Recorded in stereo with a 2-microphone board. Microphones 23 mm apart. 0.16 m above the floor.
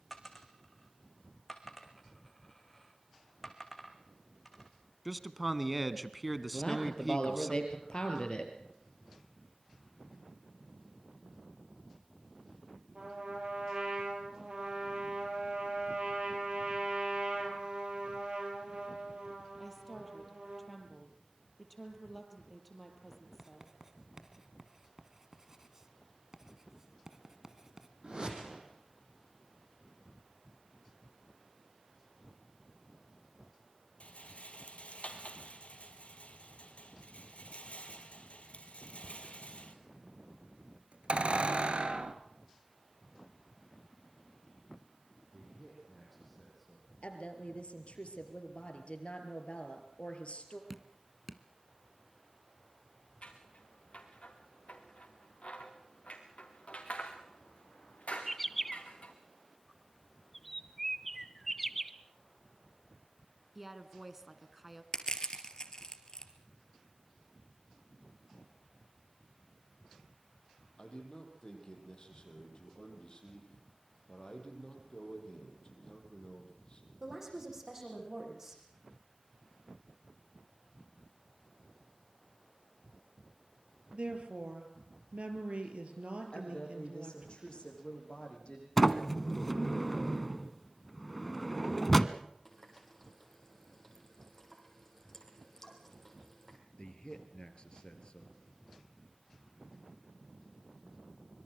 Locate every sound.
0.1 s a dropped coin: 5° left (ahead or behind), 2.5 m
5.0 s a man speaking: 5° right (ahead or behind), 1.1 m
6.5 s a man speaking: 45° left (ahead or behind), 4 m
12.9 s a trumpet: 45° right (ahead or behind), 4.5 m
19.6 s a woman speaking: 5° left (ahead or behind), 4 m
23.4 s writing: 25° right (ahead or behind), 1.5 m
28.0 s a whoosh: 45° right (ahead or behind), 4.5 m
34.0 s a rattle: 75° left (ahead or behind), 2 m
39.0 s a squeak: 60° right (ahead or behind), 1.5 m
45.3 s a man speaking: centre (ahead or behind), 7.5 m
47.0 s a woman speaking: 65° left (ahead or behind), 4 m
50.7 s dripping: 5° right (ahead or behind), 1.1 m
53.2 s scissors: 80° left, 3.5 m
58.3 s a bird: 10° left (ahead or behind), 0.9 m
63.5 s a woman speaking: 15° right (ahead or behind), 1.5 m
64.9 s crushing: 35° left (ahead or behind), 2.5 m
70.8 s a man speaking: 40° left (ahead or behind), 5.5 m
77.0 s a woman speaking: 25° right (ahead or behind), 9 m
83.9 s a woman speaking: 65° right (ahead or behind), 3.5 m
86.3 s a woman speaking: 50° left (ahead or behind), 7.5 m
88.8 s a sliding door: 15° left (ahead or behind), 0.9 m
92.5 s a running tap: 15° left (ahead or behind), 3.5 m
96.8 s a man speaking: 50° left (ahead or behind), 3 m